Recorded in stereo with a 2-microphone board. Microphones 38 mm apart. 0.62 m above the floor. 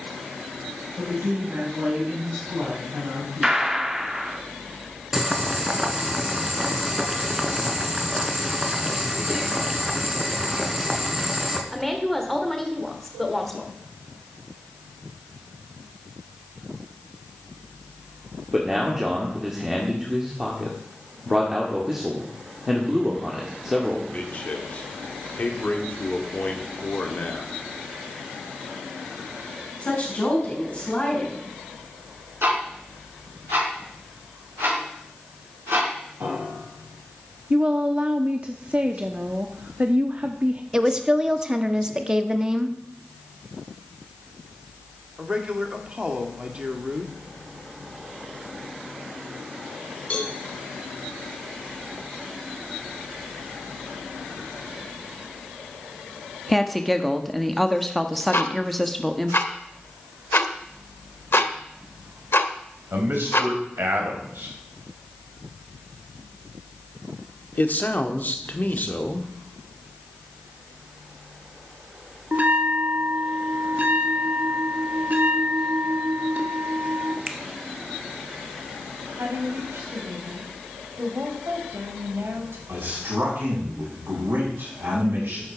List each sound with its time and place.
1.0 s a woman speaking: 75° right (ahead or behind), 5 m; by 3.6 s 65° right (ahead or behind), 6 m
3.4 s a gunshot: 15° right (ahead or behind), 1.1 m
5.1 s boiling: 15° right (ahead or behind), 1.1 m
11.7 s a woman speaking: 5° left (ahead or behind), 1.7 m
18.5 s a man speaking: 10° right (ahead or behind), 1.7 m
24.1 s a man speaking: 40° left (ahead or behind), 2 m
29.8 s a woman speaking: 35° left (ahead or behind), 5 m
32.4 s ticking: 80° right, 5 m
36.2 s a piano: 75° right (ahead or behind), 4.5 m
37.5 s a woman speaking: 35° right (ahead or behind), 0.7 m
40.7 s a woman speaking: 20° right (ahead or behind), 0.9 m
45.2 s a man speaking: 30° right (ahead or behind), 1.6 m
50.1 s a cowbell: 35° left (ahead or behind), 3 m
56.5 s a woman speaking: centre (ahead or behind), 0.8 m
58.3 s ticking: 80° left, 1.0 m
62.9 s a man speaking: 75° right (ahead or behind), 3 m
67.6 s a man speaking: 50° left (ahead or behind), 1.2 m
72.3 s a bell: 45° right (ahead or behind), 1.4 m
77.3 s a finger snap: 15° right (ahead or behind), 1.0 m
79.2 s a woman speaking: 80° right, 3 m
82.7 s a man speaking: 80° right, 6.5 m